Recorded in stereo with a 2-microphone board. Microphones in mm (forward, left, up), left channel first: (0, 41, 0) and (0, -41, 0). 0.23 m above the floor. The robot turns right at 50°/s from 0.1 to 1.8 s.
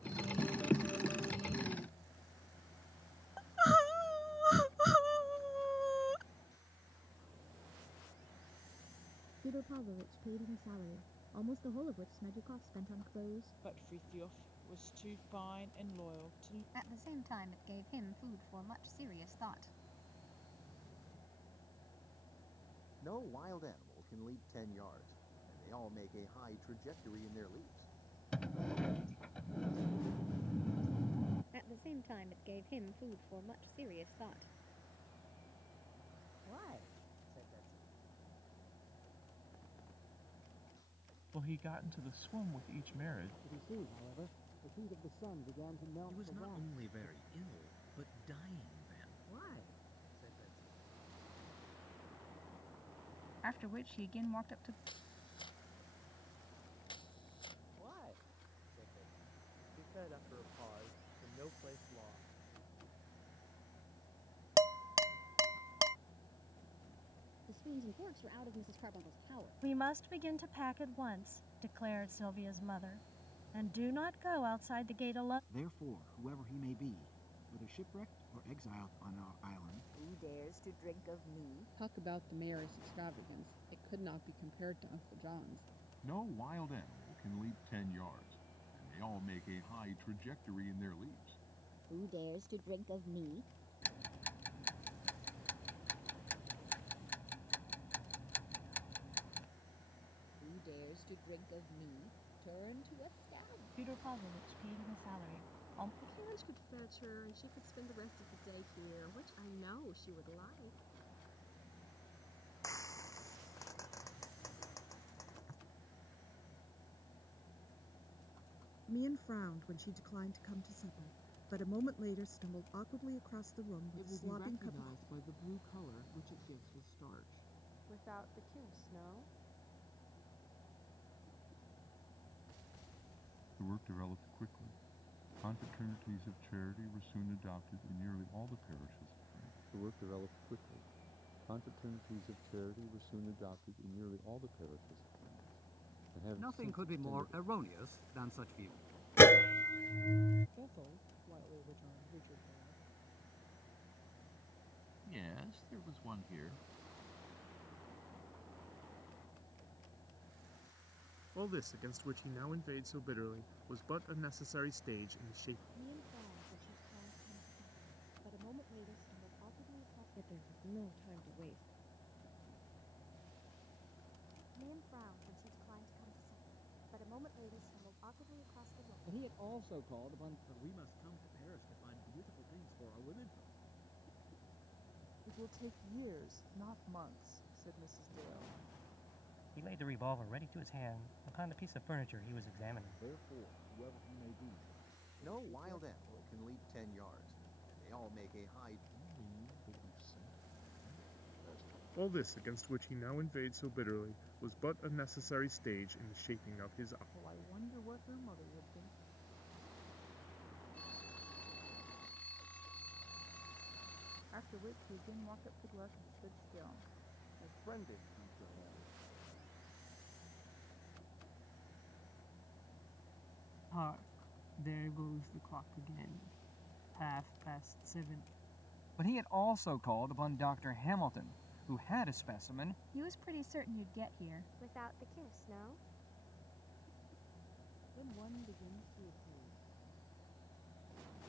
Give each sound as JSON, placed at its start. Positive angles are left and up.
{"t": 3.4, "sound": "crying", "side_deg": 0}
{"t": 9.4, "sound": "a woman speaking", "side_deg": -50}
{"t": 13.6, "sound": "a woman speaking", "side_deg": 10}
{"t": 16.7, "sound": "a woman speaking", "side_deg": -40}
{"t": 23.0, "sound": "a man speaking", "side_deg": 35}
{"t": 28.3, "sound": "a sliding door", "side_deg": 10}
{"t": 31.5, "sound": "a woman speaking", "side_deg": -25}
{"t": 36.5, "sound": "a man speaking", "side_deg": -40}
{"t": 41.3, "sound": "a woman speaking", "side_deg": -20}
{"t": 43.4, "sound": "a man speaking", "side_deg": 45}
{"t": 46.1, "sound": "a man speaking", "side_deg": 0}
{"t": 49.3, "sound": "a man speaking", "side_deg": 45}
{"t": 53.4, "sound": "a woman speaking", "side_deg": 15}
{"t": 54.9, "sound": "a camera shutter", "side_deg": 90}
{"t": 57.8, "sound": "a man speaking", "side_deg": -20}
{"t": 59.8, "sound": "a man speaking", "side_deg": -35}
{"t": 64.6, "sound": "dishes clattering", "side_deg": -45}
{"t": 67.5, "sound": "a woman speaking", "side_deg": -60}
{"t": 69.6, "sound": "a woman speaking", "side_deg": -30}
{"t": 75.5, "sound": "a man speaking", "side_deg": 10}
{"t": 80.0, "sound": "a woman speaking", "side_deg": 35}
{"t": 81.8, "sound": "a woman speaking", "side_deg": -75}
{"t": 86.0, "sound": "a man speaking", "side_deg": 25}
{"t": 91.9, "sound": "a woman speaking", "side_deg": -50}
{"t": 93.8, "sound": "ticking", "side_deg": 25}
{"t": 100.4, "sound": "a woman speaking", "side_deg": 75}
{"t": 103.8, "sound": "a woman speaking", "side_deg": -20}
{"t": 106.0, "sound": "a woman speaking", "side_deg": 55}
{"t": 112.6, "sound": "frying", "side_deg": 40}
{"t": 118.9, "sound": "a woman speaking", "side_deg": 45}
{"t": 124.0, "sound": "a woman speaking", "side_deg": 55}
{"t": 127.9, "sound": "a woman speaking", "side_deg": -10}
{"t": 133.6, "sound": "a man speaking", "side_deg": 20}
{"t": 139.7, "sound": "a man speaking", "side_deg": -50}
{"t": 146.4, "sound": "a man speaking", "side_deg": -35}
{"t": 149.2, "sound": "a bell", "side_deg": 30}
{"t": 150.6, "sound": "a woman speaking", "side_deg": -40}
{"t": 155.1, "sound": "a man speaking", "side_deg": -10}
{"t": 161.3, "sound": "a man speaking", "side_deg": -50}
{"t": 165.7, "sound": "a woman speaking", "side_deg": -65}
{"t": 170.2, "sound": "a woman speaking", "side_deg": -10}
{"t": 174.6, "sound": "a woman speaking", "side_deg": -50}
{"t": 179.1, "sound": "a man speaking", "side_deg": -80}
{"t": 180.5, "sound": "a man speaking", "side_deg": 30}
{"t": 185.3, "sound": "a woman speaking", "side_deg": -60}
{"t": 189.6, "sound": "a man speaking", "side_deg": 30}
{"t": 192.9, "sound": "a man speaking", "side_deg": 50}
{"t": 195.2, "sound": "a man speaking", "side_deg": 5}
{"t": 198.9, "sound": "a man speaking", "side_deg": 15}
{"t": 202.0, "sound": "a man speaking", "side_deg": 35}
{"t": 207.1, "sound": "a woman speaking", "side_deg": 70}
{"t": 210.7, "sound": "a phone ringing", "side_deg": 15}
{"t": 214.3, "sound": "a woman speaking", "side_deg": -45}
{"t": 217.7, "sound": "a man speaking", "side_deg": 55}
{"t": 223.7, "sound": "a woman speaking", "side_deg": 35}
{"t": 229.0, "sound": "a man speaking", "side_deg": 35}
{"t": 232.9, "sound": "a woman speaking", "side_deg": -45}
{"t": 234.6, "sound": "a woman speaking", "side_deg": -5}
{"t": 237.9, "sound": "a woman speaking", "side_deg": 85}